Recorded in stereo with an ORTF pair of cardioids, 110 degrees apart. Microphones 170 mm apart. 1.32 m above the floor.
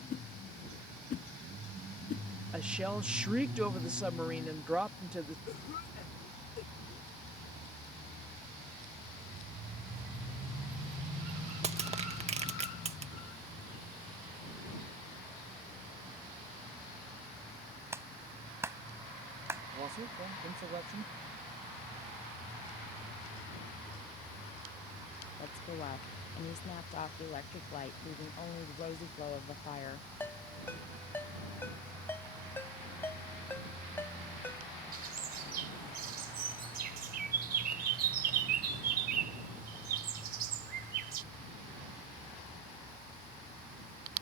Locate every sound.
0.1 s a whoosh: 50° left
2.5 s a woman speaking: 5° right
5.5 s a cough: 60° left
11.6 s crushing: 35° right
17.9 s a clap: 15° right
19.7 s a man speaking: 40° right
25.4 s a woman speaking: 40° left
30.2 s a ringtone: 10° left
34.9 s a bird: 60° right